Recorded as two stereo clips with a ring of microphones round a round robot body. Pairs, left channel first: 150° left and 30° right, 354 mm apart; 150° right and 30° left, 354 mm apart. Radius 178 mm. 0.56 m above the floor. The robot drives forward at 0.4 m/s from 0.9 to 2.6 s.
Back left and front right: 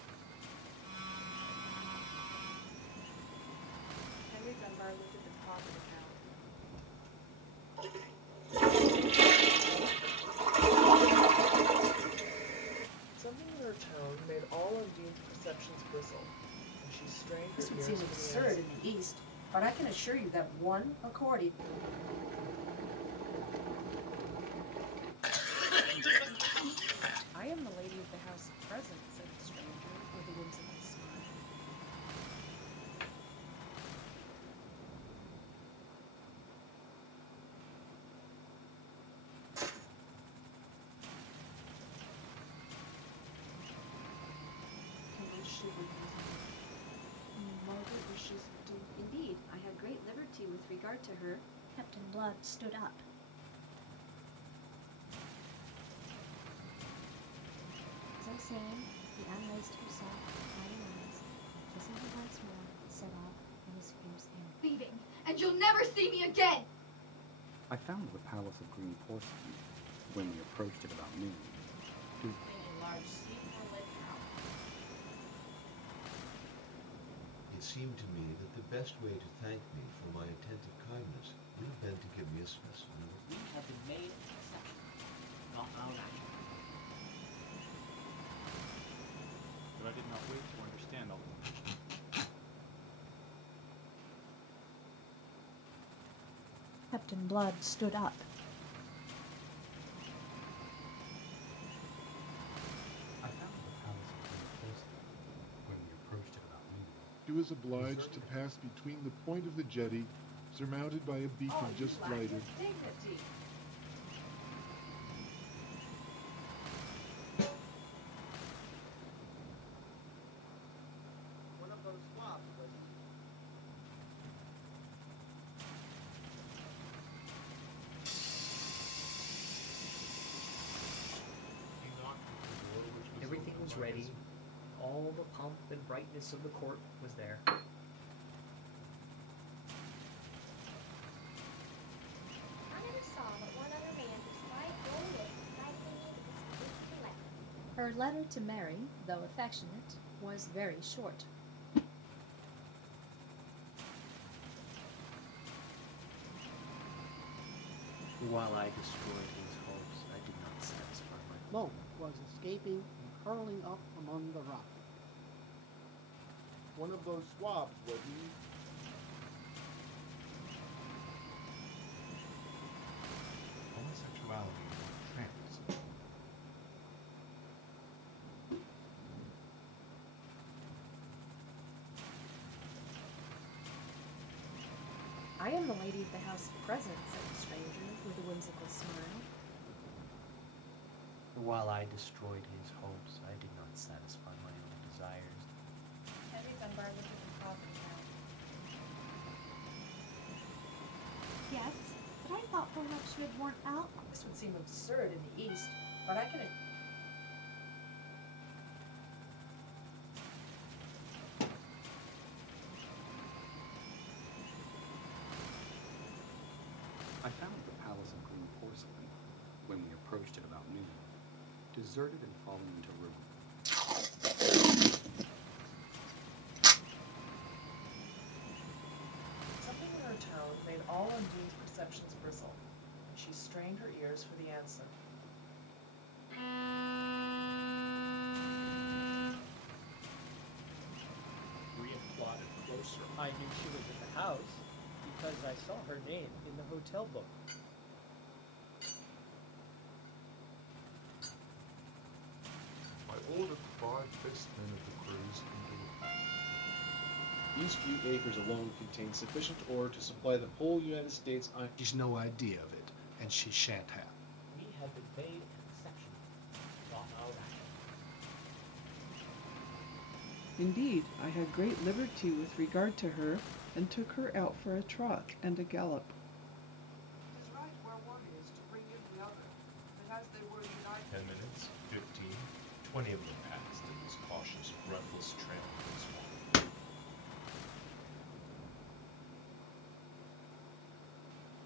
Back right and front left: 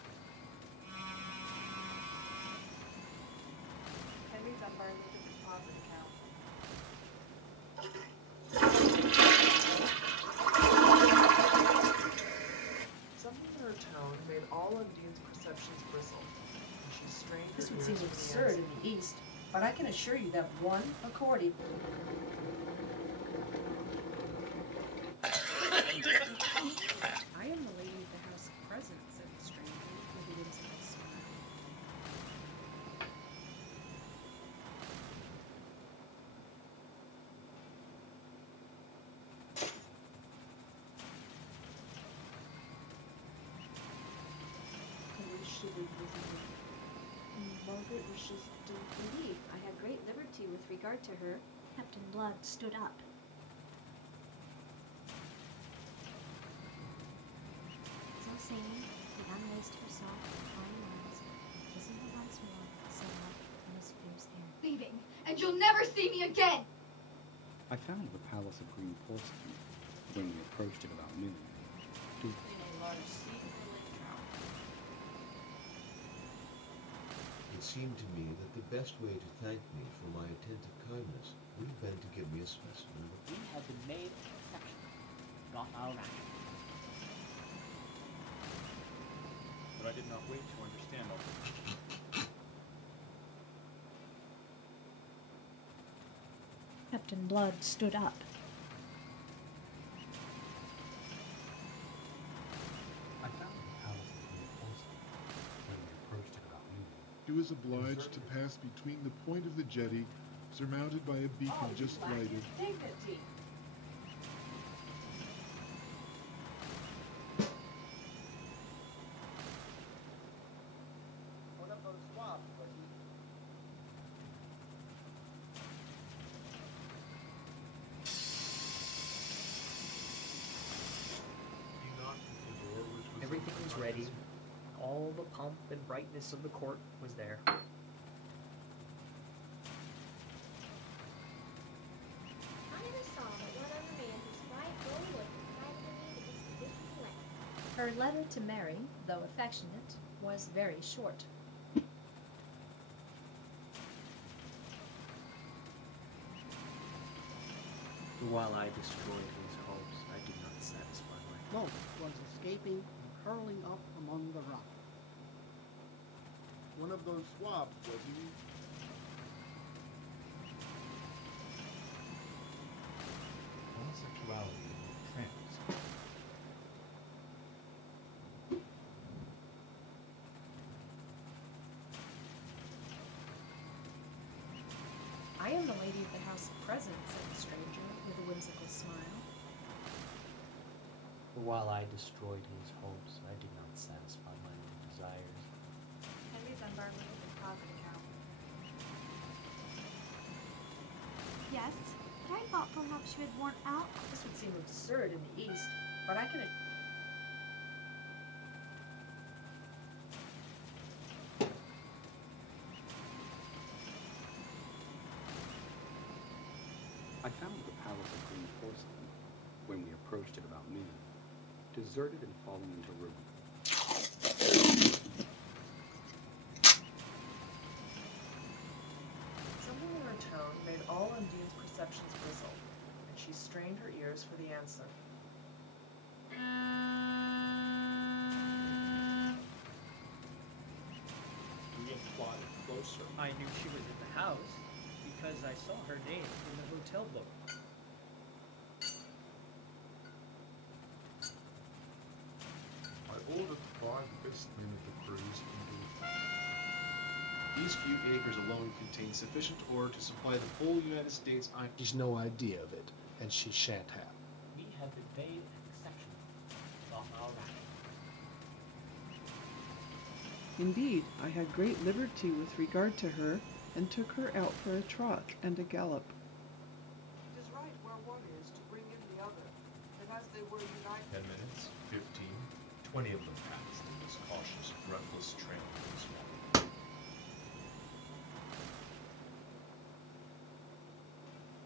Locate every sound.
4.3 s a woman speaking: 155° right, 2 m
6.6 s a toilet flushing: 30° left, 0.8 m
13.2 s a woman speaking: 145° right, 2 m
17.6 s a woman speaking: straight behind, 3 m
21.6 s boiling: 95° right, 1.6 m
25.2 s a cough: 115° left, 1.0 m
27.3 s a woman speaking: 65° left, 1.0 m
33.0 s a cupboard door: 135° left, 1.7 m
39.6 s a gunshot: 100° right, 1.2 m
45.1 s a woman speaking: 145° left, 1.5 m
49.0 s a woman speaking: 175° right, 1.6 m
51.8 s a woman speaking: 10° left, 1.5 m
58.2 s a woman speaking: 40° left, 1.1 m
64.6 s a shout: 175° right, 4 m
67.7 s a man speaking: 105° right, 0.7 m
72.5 s a woman speaking: 170° left, 4 m
77.5 s a man speaking: 145° left, 3 m
83.3 s a man speaking: 125° left, 1.3 m
89.8 s a man speaking: 90° right, 1.0 m
91.4 s a zipper: 160° left, 0.8 m
96.9 s a woman speaking: 145° right, 0.6 m
103.2 s a man speaking: 175° left, 3.5 m
107.3 s a man speaking: 115° right, 0.8 m
111.5 s a woman speaking: 175° right, 2.5 m
117.4 s a snare drum: 150° left, 4.5 m
121.6 s a man speaking: 160° right, 2.5 m
128.0 s a hiss: 175° left, 2.5 m
131.8 s a man speaking: 165° left, 2.5 m
133.2 s a man speaking: 125° left, 1.1 m
137.5 s a piano: 10° left, 1.1 m
142.7 s a woman speaking: 140° left, 3 m
147.8 s a woman speaking: 105° right, 1.8 m
151.8 s a whoosh: 140° left, 0.5 m
158.2 s a man speaking: straight behind, 1.3 m
161.5 s a man speaking: 100° right, 0.8 m
166.8 s a man speaking: 100° right, 1.1 m
173.8 s a man speaking: 145° left, 1.8 m
175.7 s a snare drum: 75° right, 1.0 m
178.5 s a whoosh: 175° left, 2.5 m
185.4 s a woman speaking: 130° right, 1.6 m
191.3 s a man speaking: 45° right, 1.5 m
196.3 s a woman speaking: 160° left, 2.5 m
201.5 s a woman speaking: 40° left, 1.1 m
204.1 s a woman speaking: 155° left, 3 m
205.5 s a trumpet: 165° left, 2.5 m
211.4 s a thud: straight behind, 2.5 m
217.2 s a man speaking: 65° right, 1.3 m
223.7 s tape being pulled: 95° right, 0.6 m
229.6 s a woman speaking: 160° left, 3.5 m
236.3 s a violin: 175° right, 4 m
241.8 s a man speaking: 155° left, 1.3 m
243.2 s a woman speaking: 80° left, 0.8 m
247.5 s a clink: 135° right, 1.7 m
253.1 s a man speaking: 10° right, 1.4 m
256.0 s a trumpet: 100° right, 1.0 m
257.6 s a man speaking: 140° right, 1.7 m
261.8 s a man speaking: 135° left, 0.9 m
264.5 s a man speaking: 150° right, 2 m
270.6 s a woman speaking: straight behind, 0.7 m
275.3 s a finger snap: 150° left, 4 m
277.3 s a woman speaking: 175° left, 4.5 m
281.1 s a man speaking: 150° left, 2.5 m
286.5 s a door slam: 105° left, 0.6 m